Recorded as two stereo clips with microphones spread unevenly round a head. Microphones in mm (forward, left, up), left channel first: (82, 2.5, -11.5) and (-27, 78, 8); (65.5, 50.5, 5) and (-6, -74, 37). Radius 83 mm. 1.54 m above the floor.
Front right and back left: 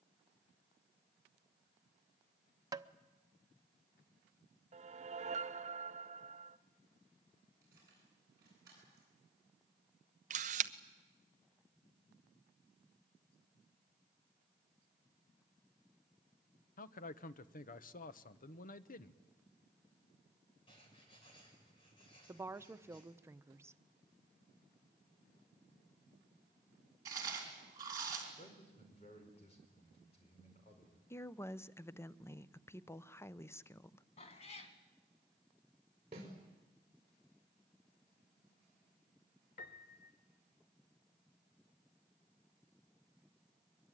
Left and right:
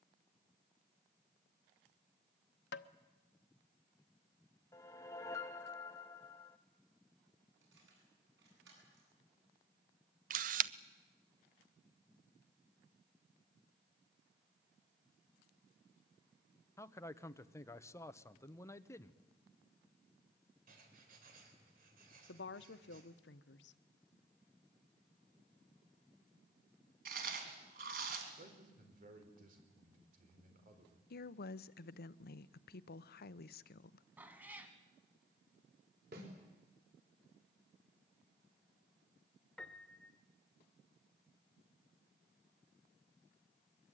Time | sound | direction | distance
2.7 | tapping | 85° left | 0.8 m
4.7 | a whoosh | 140° left | 0.7 m
7.6 | keys jangling | 145° right | 9.5 m
10.3 | a camera shutter | 165° right | 0.6 m
16.8 | a man speaking | 15° right | 1.1 m
20.7 | writing | 100° right | 4 m
22.3 | a woman speaking | 75° left | 1.0 m
27.1 | chewing | 150° right | 3.5 m
28.4 | a man speaking | 90° right | 4.5 m
31.1 | a woman speaking | 40° left | 0.8 m
34.2 | a cat meowing | 60° right | 1.8 m
36.1 | a snare drum | 155° right | 5 m
39.6 | a piano | 30° right | 2 m